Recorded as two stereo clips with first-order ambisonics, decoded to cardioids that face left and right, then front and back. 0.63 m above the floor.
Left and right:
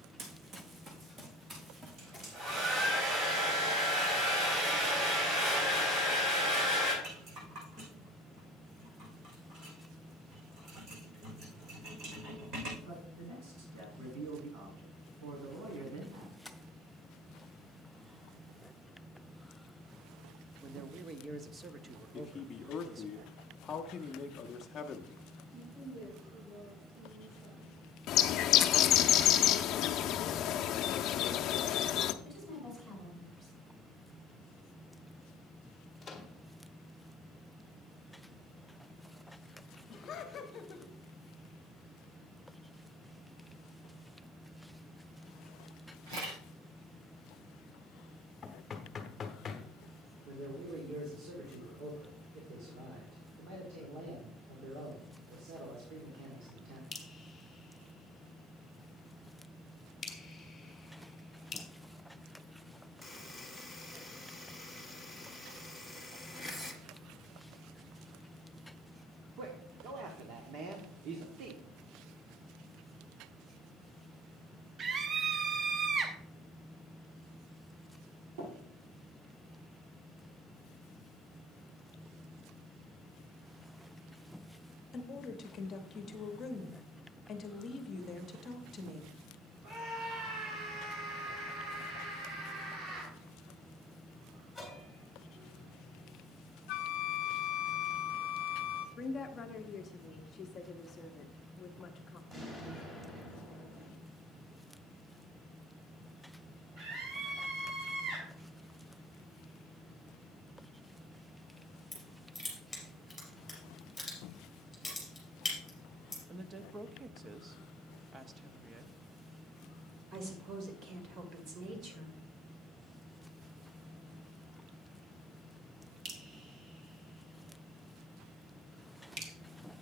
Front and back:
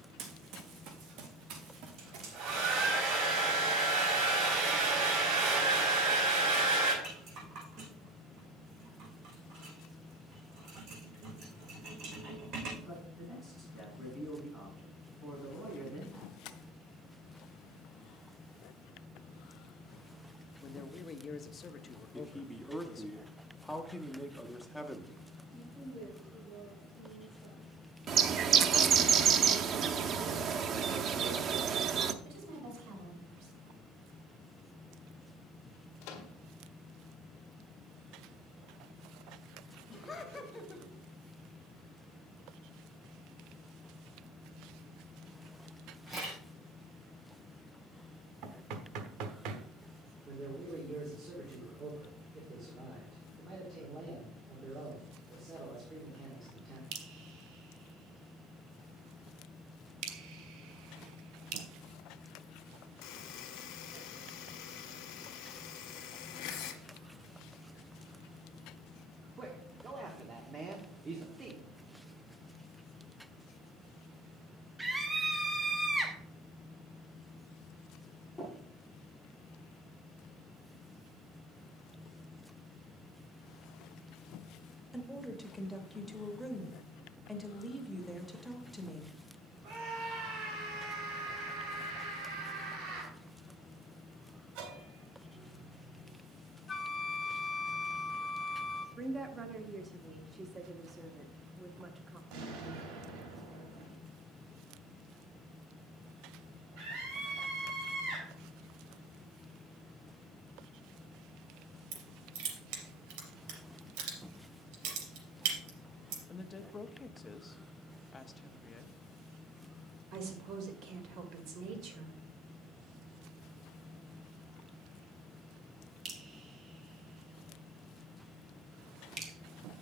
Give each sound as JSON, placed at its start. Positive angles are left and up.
{"t": 0.2, "sound": "running footsteps", "azimuth_deg": -145, "distance_m": 1.9}
{"t": 2.0, "sound": "a hair dryer", "azimuth_deg": -145, "distance_m": 4.5}
{"t": 7.0, "sound": "a rattle", "azimuth_deg": -135, "distance_m": 6.0}
{"t": 12.8, "sound": "a man speaking", "azimuth_deg": -105, "distance_m": 5.0}
{"t": 16.4, "sound": "tapping", "azimuth_deg": 0, "distance_m": 0.6}
{"t": 20.6, "sound": "a man speaking", "azimuth_deg": -40, "distance_m": 0.6}
{"t": 22.1, "sound": "a man speaking", "azimuth_deg": 80, "distance_m": 0.6}
{"t": 25.5, "sound": "a woman speaking", "azimuth_deg": -120, "distance_m": 4.0}
{"t": 28.1, "sound": "a bird", "azimuth_deg": 125, "distance_m": 0.5}
{"t": 32.2, "sound": "a woman speaking", "azimuth_deg": -155, "distance_m": 5.0}
{"t": 36.0, "sound": "a microwave", "azimuth_deg": 10, "distance_m": 1.5}
{"t": 39.9, "sound": "laughter", "azimuth_deg": 60, "distance_m": 1.1}
{"t": 46.1, "sound": "a camera shutter", "azimuth_deg": -105, "distance_m": 6.0}
{"t": 48.4, "sound": "knocking", "azimuth_deg": 165, "distance_m": 1.1}
{"t": 50.3, "sound": "a man speaking", "azimuth_deg": -120, "distance_m": 1.9}
{"t": 56.9, "sound": "dripping", "azimuth_deg": 165, "distance_m": 1.3}
{"t": 63.0, "sound": "a buzzer", "azimuth_deg": -5, "distance_m": 1.4}
{"t": 69.4, "sound": "a man speaking", "azimuth_deg": -115, "distance_m": 1.2}
{"t": 74.8, "sound": "a scream", "azimuth_deg": -100, "distance_m": 0.7}
{"t": 78.4, "sound": "tapping", "azimuth_deg": -85, "distance_m": 6.0}
{"t": 84.9, "sound": "a woman speaking", "azimuth_deg": 85, "distance_m": 1.1}
{"t": 89.6, "sound": "a scream", "azimuth_deg": -135, "distance_m": 3.0}
{"t": 94.5, "sound": "a bell", "azimuth_deg": -175, "distance_m": 3.0}
{"t": 96.7, "sound": "a flute", "azimuth_deg": 70, "distance_m": 0.6}
{"t": 99.0, "sound": "a woman speaking", "azimuth_deg": 120, "distance_m": 0.8}
{"t": 102.3, "sound": "an explosion", "azimuth_deg": -165, "distance_m": 2.5}
{"t": 106.8, "sound": "a scream", "azimuth_deg": -145, "distance_m": 3.5}
{"t": 111.9, "sound": "crushing", "azimuth_deg": 180, "distance_m": 3.5}
{"t": 116.3, "sound": "a woman speaking", "azimuth_deg": -45, "distance_m": 0.6}
{"t": 120.1, "sound": "a woman speaking", "azimuth_deg": -140, "distance_m": 2.0}
{"t": 126.0, "sound": "dripping", "azimuth_deg": -130, "distance_m": 1.5}